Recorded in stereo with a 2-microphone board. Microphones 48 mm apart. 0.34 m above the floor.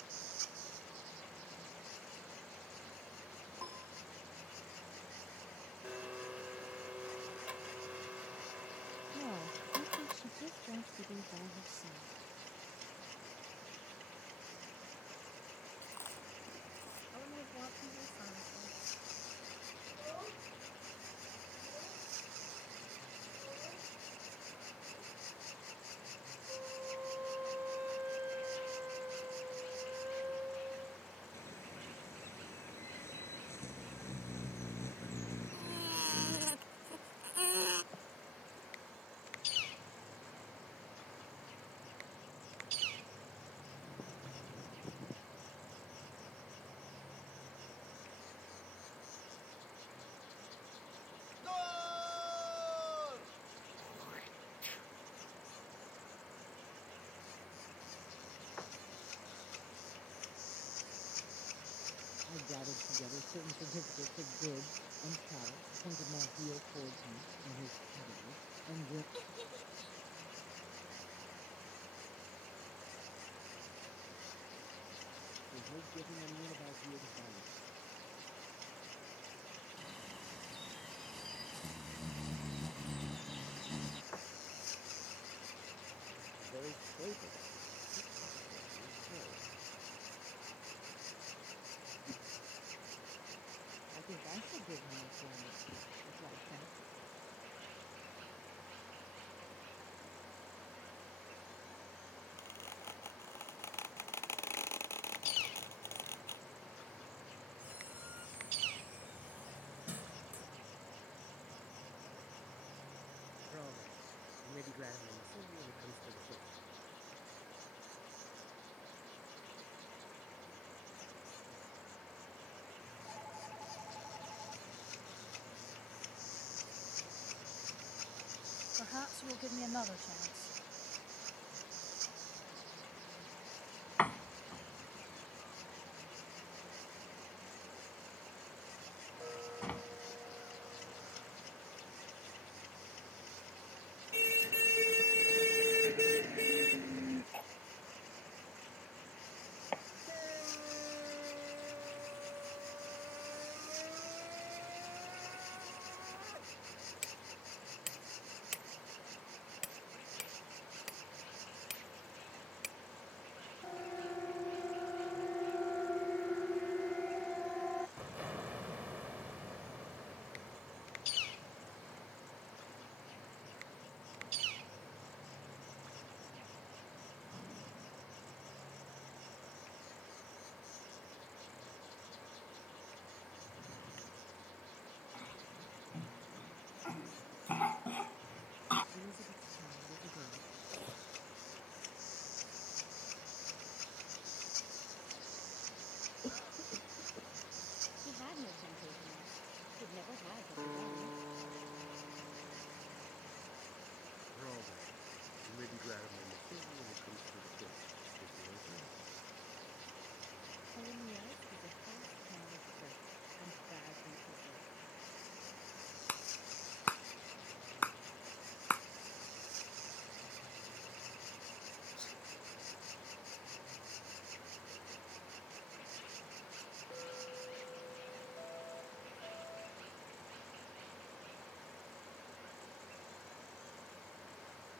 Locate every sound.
3.6 s a piano: 65° right (ahead or behind)
5.8 s a blender: 30° right (ahead or behind)
9.1 s a woman speaking: 10° right (ahead or behind)
15.8 s chewing: 55° left (ahead or behind)
17.1 s a woman speaking: 50° left (ahead or behind)
19.9 s a child speaking: 15° right (ahead or behind)
26.5 s a flute: 45° right (ahead or behind)
31.3 s a bird: 70° left (ahead or behind)
35.5 s a baby crying: 50° right (ahead or behind)
37.9 s a bird: 35° left (ahead or behind)
43.8 s boiling: 85° left
51.4 s a shout: 15° right (ahead or behind)
53.8 s throat clearing: 30° left (ahead or behind)
58.6 s a door slam: 30° left (ahead or behind)
62.2 s a man speaking: centre (ahead or behind)
69.1 s a giggle: 10° left (ahead or behind)
75.5 s a man speaking: 80° left
79.8 s a bird: 5° left (ahead or behind)
84.1 s a door slam: 65° left (ahead or behind)
86.4 s a man speaking: 35° right (ahead or behind)
92.1 s a whoosh: 65° left (ahead or behind)
94.0 s a woman speaking: 75° right (ahead or behind)
95.7 s a thud: 80° left
102.4 s a squeak: 70° left (ahead or behind)
107.6 s a squeak: 40° right (ahead or behind)
113.5 s a man speaking: 50° right (ahead or behind)
122.9 s a phone ringing: 30° right (ahead or behind)
128.8 s a woman speaking: 5° left (ahead or behind)
134.0 s a door slam: 35° left (ahead or behind)
139.1 s a bell: 50° right (ahead or behind)
144.1 s a car horn: 70° right (ahead or behind)
147.3 s cutlery clinking: 35° left (ahead or behind)
150.1 s a shout: 75° right (ahead or behind)
157.0 s hammering: 5° right (ahead or behind)
163.6 s a siren: 60° left (ahead or behind); by 167.9 s 10° left (ahead or behind)
168.0 s an explosion: 40° right (ahead or behind)
177.3 s an explosion: 15° left (ahead or behind)
183.4 s a drawer: 70° left (ahead or behind)
185.1 s a cough: 40° left (ahead or behind)
188.9 s a woman speaking: 45° right (ahead or behind)
190.6 s cutlery clinking: 40° right (ahead or behind)
196.2 s a cough: 55° left (ahead or behind)
198.1 s a woman speaking: 5° right (ahead or behind)
200.6 s a guitar: 80° right
204.3 s a man speaking: 30° left (ahead or behind)
210.7 s a woman speaking: 35° left (ahead or behind)
216.1 s a clap: 40° left (ahead or behind)
222.0 s a sneeze: 20° left (ahead or behind)
226.9 s a clink: 80° left
228.4 s an alarm: 85° left